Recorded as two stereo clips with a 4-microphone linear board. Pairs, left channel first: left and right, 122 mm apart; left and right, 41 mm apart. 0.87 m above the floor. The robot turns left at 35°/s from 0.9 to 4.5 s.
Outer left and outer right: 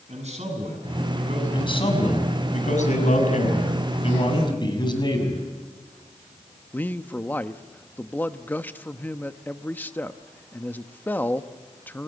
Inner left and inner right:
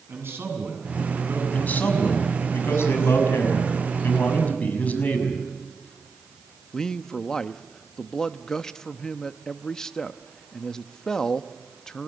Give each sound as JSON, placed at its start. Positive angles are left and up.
{"t": 0.1, "sound": "a man speaking", "side_deg": -65, "distance_m": 7.0}
{"t": 1.5, "sound": "a man speaking", "azimuth_deg": 140, "distance_m": 5.5}
{"t": 6.7, "sound": "a man speaking", "side_deg": 15, "distance_m": 0.8}